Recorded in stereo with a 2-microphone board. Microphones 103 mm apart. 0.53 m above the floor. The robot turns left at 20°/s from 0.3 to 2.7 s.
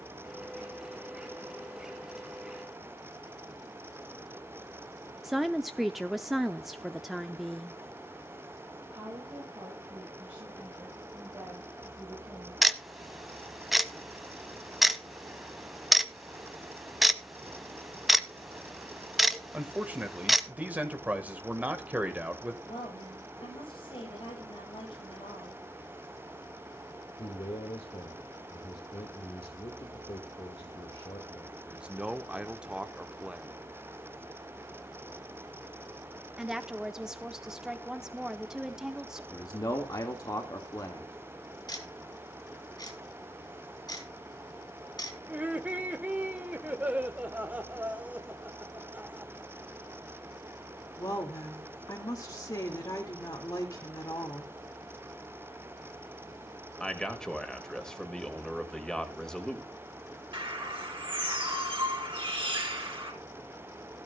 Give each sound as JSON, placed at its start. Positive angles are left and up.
{"t": 5.2, "sound": "a woman speaking", "side_deg": -5, "distance_m": 0.7}
{"t": 8.9, "sound": "a woman speaking", "side_deg": -15, "distance_m": 9.0}
{"t": 12.6, "sound": "ticking", "side_deg": 0, "distance_m": 0.8}
{"t": 19.5, "sound": "a man speaking", "side_deg": -15, "distance_m": 1.8}
{"t": 22.6, "sound": "a woman speaking", "side_deg": 50, "distance_m": 8.5}
{"t": 27.2, "sound": "a man speaking", "side_deg": 55, "distance_m": 1.7}
{"t": 31.6, "sound": "a man speaking", "side_deg": -10, "distance_m": 1.0}
{"t": 36.4, "sound": "a woman speaking", "side_deg": -5, "distance_m": 1.3}
{"t": 39.3, "sound": "a man speaking", "side_deg": 40, "distance_m": 1.6}
{"t": 41.7, "sound": "ticking", "side_deg": 40, "distance_m": 3.5}
{"t": 45.3, "sound": "laughter", "side_deg": -15, "distance_m": 1.3}
{"t": 51.0, "sound": "a woman speaking", "side_deg": 40, "distance_m": 1.9}
{"t": 56.8, "sound": "a man speaking", "side_deg": 5, "distance_m": 2.0}
{"t": 60.3, "sound": "a bird", "side_deg": -55, "distance_m": 3.5}